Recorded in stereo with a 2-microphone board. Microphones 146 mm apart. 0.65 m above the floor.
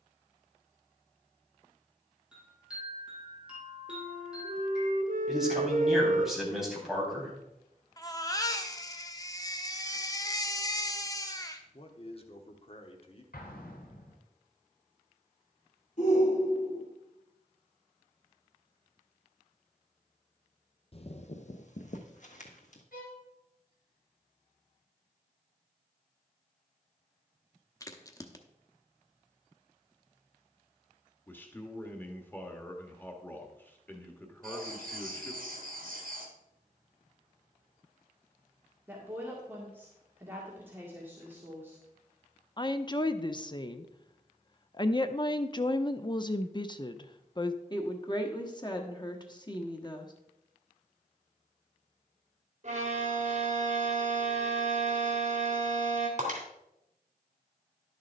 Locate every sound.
2.3 s a chime: 5° right (ahead or behind), 3.5 m
3.9 s a flute: 70° right (ahead or behind), 0.9 m
5.3 s a man speaking: centre (ahead or behind), 4 m
8.0 s a baby crying: 25° left (ahead or behind), 0.9 m
11.7 s a man speaking: 40° left (ahead or behind), 1.2 m
13.3 s an explosion: 75° left (ahead or behind), 2 m
16.0 s a shout: 55° left (ahead or behind), 1.8 m
20.9 s footsteps: 40° left (ahead or behind), 0.8 m; by 22.8 s 55° left (ahead or behind), 1.8 m
22.9 s a violin: 70° left (ahead or behind), 2.5 m
27.8 s a crack: 20° left (ahead or behind), 0.9 m
31.3 s a man speaking: 15° left (ahead or behind), 1.4 m
34.4 s writing: 70° right (ahead or behind), 1.8 m
38.9 s a woman speaking: 15° right (ahead or behind), 2.0 m
42.6 s a woman speaking: 30° left (ahead or behind), 0.5 m
47.7 s a woman speaking: 30° left (ahead or behind), 1.2 m
52.6 s a violin: 50° right (ahead or behind), 2 m
56.2 s breaking glass: 55° right (ahead or behind), 2.5 m